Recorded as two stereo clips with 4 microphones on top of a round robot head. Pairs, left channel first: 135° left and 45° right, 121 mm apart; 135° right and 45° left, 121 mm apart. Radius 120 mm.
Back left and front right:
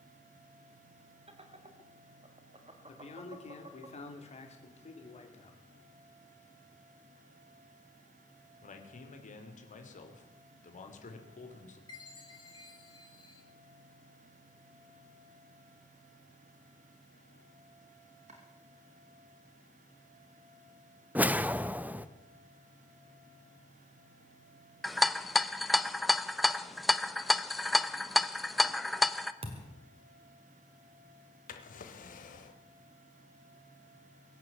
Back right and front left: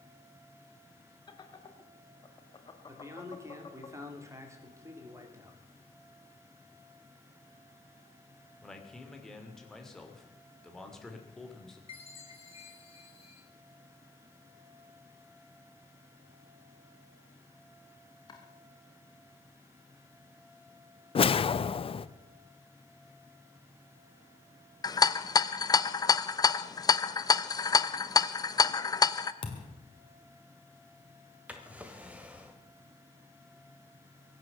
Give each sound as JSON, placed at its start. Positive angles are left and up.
{"t": 1.3, "sound": "laughter", "azimuth_deg": -80, "distance_m": 1.6}
{"t": 2.9, "sound": "a man speaking", "azimuth_deg": 110, "distance_m": 2.5}
{"t": 8.6, "sound": "a man speaking", "azimuth_deg": 140, "distance_m": 2.5}
{"t": 11.9, "sound": "a chime", "azimuth_deg": -175, "distance_m": 3.0}
{"t": 18.3, "sound": "chopping", "azimuth_deg": -75, "distance_m": 2.5}
{"t": 21.1, "sound": "a whoosh", "azimuth_deg": -120, "distance_m": 0.6}
{"t": 24.8, "sound": "a rattle", "azimuth_deg": -135, "distance_m": 0.8}
{"t": 29.4, "sound": "a thud", "azimuth_deg": -85, "distance_m": 1.7}
{"t": 31.5, "sound": "a drawer", "azimuth_deg": 125, "distance_m": 1.1}